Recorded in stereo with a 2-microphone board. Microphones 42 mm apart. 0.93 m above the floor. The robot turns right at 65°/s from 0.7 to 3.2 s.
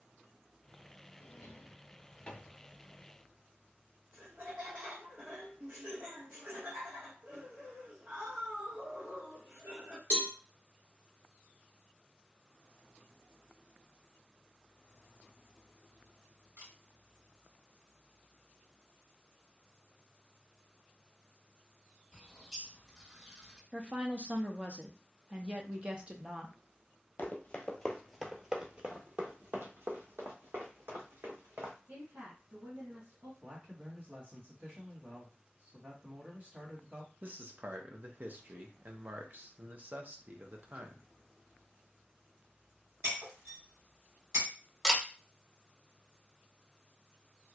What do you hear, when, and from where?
1.2 s a drawer: 65° left (ahead or behind), 0.7 m; by 2.6 s 5° left (ahead or behind), 0.7 m
4.1 s laughter: 55° right (ahead or behind), 1.3 m
10.1 s a cowbell: 75° right (ahead or behind), 1.7 m
16.6 s a camera shutter: 60° right (ahead or behind), 2.5 m
22.1 s a bird: 15° right (ahead or behind), 1.1 m
23.7 s a woman speaking: 25° right (ahead or behind), 0.6 m
27.2 s running footsteps: 35° left (ahead or behind), 1.2 m; by 31.8 s 70° right (ahead or behind), 3 m
31.9 s a woman speaking: 45° right (ahead or behind), 2.0 m
33.4 s a man speaking: 40° right (ahead or behind), 1.3 m
37.2 s a man speaking: 45° right (ahead or behind), 0.7 m
43.0 s breaking glass: 80° right, 2 m
44.8 s a camera shutter: centre (ahead or behind), 1.0 m